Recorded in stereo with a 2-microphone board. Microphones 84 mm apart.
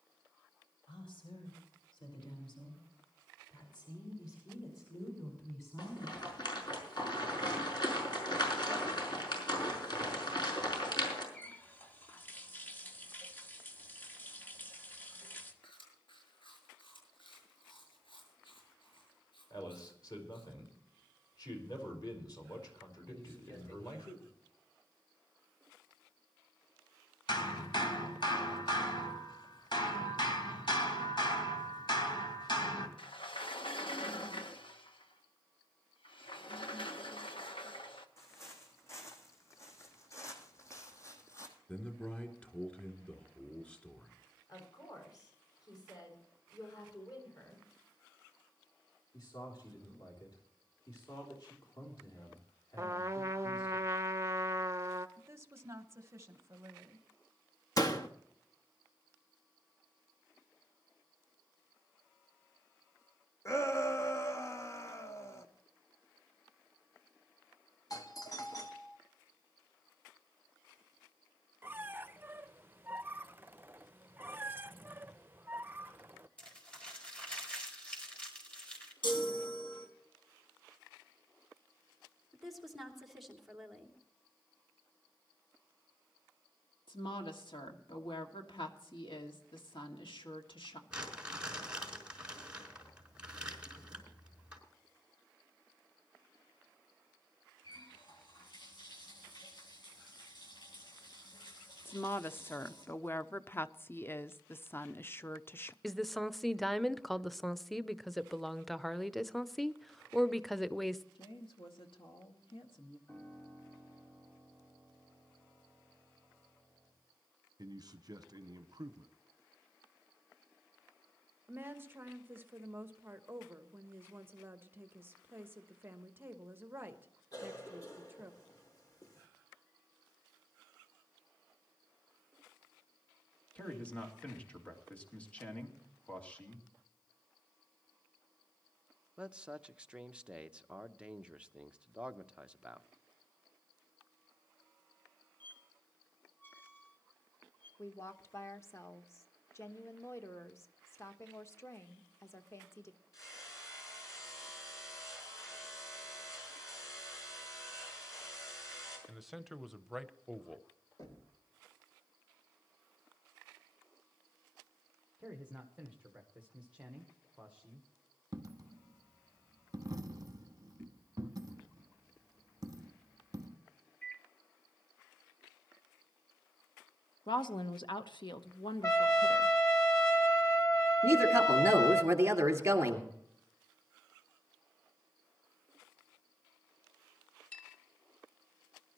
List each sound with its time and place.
0.9 s a woman speaking: 80° left, 6 m; by 6.2 s 25° left (ahead or behind), 5.5 m
5.8 s a rattle: 60° left (ahead or behind), 5.5 m
11.3 s a running tap: 20° left (ahead or behind), 1.6 m
15.6 s chewing: 85° left, 7 m
19.5 s a man speaking: 55° left (ahead or behind), 5 m
23.1 s a man speaking: 35° left (ahead or behind), 6.5 m
27.3 s hammering: 70° left (ahead or behind), 2.5 m
33.0 s a sliding door: 85° left, 1.2 m
38.2 s footsteps: 35° left (ahead or behind), 4 m
41.7 s a man speaking: 20° left (ahead or behind), 3 m
44.5 s a woman speaking: 55° left (ahead or behind), 6.5 m
49.1 s a man speaking: 60° left (ahead or behind), 3.5 m
52.8 s a trumpet: 35° right (ahead or behind), 0.8 m
55.2 s a woman speaking: 35° right (ahead or behind), 1.4 m
57.8 s a door slam: 45° left (ahead or behind), 1.0 m
63.5 s a shout: 35° left (ahead or behind), 1.5 m
67.9 s a doorbell: 45° left (ahead or behind), 1.3 m
71.6 s a squeak: 25° right (ahead or behind), 0.5 m
76.4 s crumpling: 10° left (ahead or behind), 4.5 m
79.0 s a chime: 70° left (ahead or behind), 3.5 m
82.3 s a woman speaking: 5° right (ahead or behind), 3 m
86.9 s a woman speaking: 80° left, 2.5 m
90.9 s crumpling: 10° right (ahead or behind), 4.5 m
97.6 s a running tap: 60° left (ahead or behind), 9.5 m
101.8 s a woman speaking: 30° left (ahead or behind), 0.6 m
105.8 s a woman speaking: centre (ahead or behind), 0.6 m
111.1 s a woman speaking: 85° left, 2 m
113.1 s a piano: 20° left (ahead or behind), 6 m
117.6 s a man speaking: 50° right (ahead or behind), 0.9 m
121.5 s a woman speaking: 25° right (ahead or behind), 1.1 m
127.3 s a cough: 45° left (ahead or behind), 1.8 m
133.6 s a man speaking: 15° left (ahead or behind), 2.5 m
139.2 s a man speaking: 15° right (ahead or behind), 0.7 m
145.4 s a squeak: 20° left (ahead or behind), 1.0 m
147.8 s a woman speaking: 35° left (ahead or behind), 1.0 m
153.1 s hammering: 40° left (ahead or behind), 6.5 m
159.1 s a man speaking: centre (ahead or behind), 0.7 m
161.0 s knocking: 45° left (ahead or behind), 3.5 m
165.2 s a man speaking: 15° right (ahead or behind), 1.2 m
168.3 s a dropped coin: 45° right (ahead or behind), 0.9 m
174.0 s a microwave: 15° left (ahead or behind), 0.6 m
177.3 s a woman speaking: 65° left (ahead or behind), 0.9 m
178.8 s a trumpet: 35° left (ahead or behind), 1.6 m
181.0 s a woman speaking: 35° right (ahead or behind), 2.5 m
187.5 s a bell: 20° left (ahead or behind), 2 m